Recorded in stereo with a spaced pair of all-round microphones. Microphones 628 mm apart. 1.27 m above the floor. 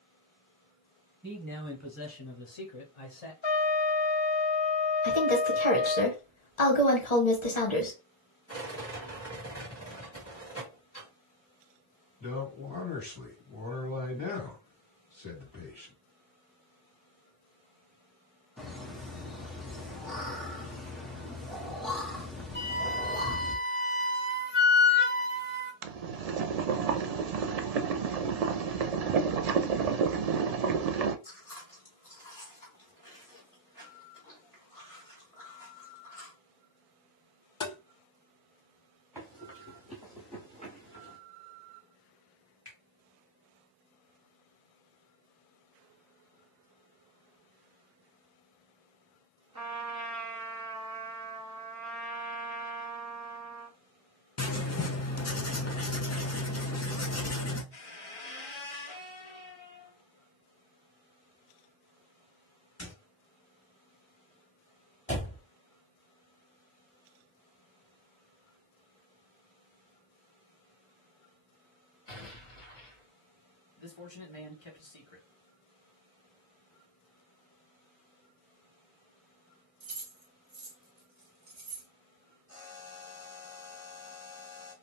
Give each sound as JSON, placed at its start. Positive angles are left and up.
{"t": 1.2, "sound": "a man speaking", "side_deg": -5, "distance_m": 0.9}
{"t": 3.4, "sound": "a trumpet", "side_deg": 45, "distance_m": 0.6}
{"t": 5.0, "sound": "a woman speaking", "side_deg": 75, "distance_m": 1.3}
{"t": 8.5, "sound": "a rattle", "side_deg": 25, "distance_m": 1.5}
{"t": 12.2, "sound": "a man speaking", "side_deg": 30, "distance_m": 1.8}
{"t": 18.6, "sound": "laughter", "side_deg": 0, "distance_m": 0.8}
{"t": 22.6, "sound": "a flute", "side_deg": 15, "distance_m": 0.9}
{"t": 25.8, "sound": "boiling", "side_deg": -75, "distance_m": 0.5}
{"t": 31.2, "sound": "chewing", "side_deg": 30, "distance_m": 1.8}
{"t": 37.6, "sound": "tapping", "side_deg": 35, "distance_m": 0.6}
{"t": 39.1, "sound": "running footsteps", "side_deg": -30, "distance_m": 1.5}
{"t": 42.6, "sound": "a finger snap", "side_deg": 20, "distance_m": 1.7}
{"t": 49.5, "sound": "a trumpet", "side_deg": -30, "distance_m": 0.6}
{"t": 54.4, "sound": "writing", "side_deg": 25, "distance_m": 0.5}
{"t": 57.7, "sound": "a squeak", "side_deg": 50, "distance_m": 0.8}
{"t": 62.8, "sound": "a squeak", "side_deg": 50, "distance_m": 1.3}
{"t": 65.1, "sound": "a door slam", "side_deg": 10, "distance_m": 0.6}
{"t": 72.1, "sound": "an explosion", "side_deg": 50, "distance_m": 1.5}
{"t": 73.8, "sound": "a man speaking", "side_deg": 45, "distance_m": 1.0}
{"t": 79.8, "sound": "keys jangling", "side_deg": -60, "distance_m": 1.1}
{"t": 82.5, "sound": "a buzzer", "side_deg": 25, "distance_m": 1.1}